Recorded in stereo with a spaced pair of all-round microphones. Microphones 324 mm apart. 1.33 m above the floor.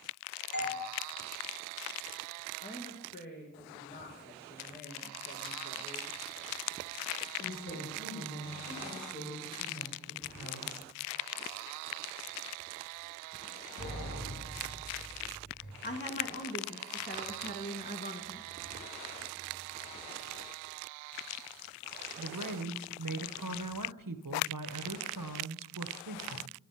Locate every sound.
0.5 s a doorbell: 35° left (ahead or behind), 3.5 m
2.6 s a woman speaking: 30° left (ahead or behind), 1.8 m
7.4 s a woman speaking: 55° left (ahead or behind), 6 m
13.8 s a sliding door: 70° left (ahead or behind), 5 m
15.8 s a woman speaking: 35° left (ahead or behind), 1.5 m
22.2 s a woman speaking: 85° right, 0.8 m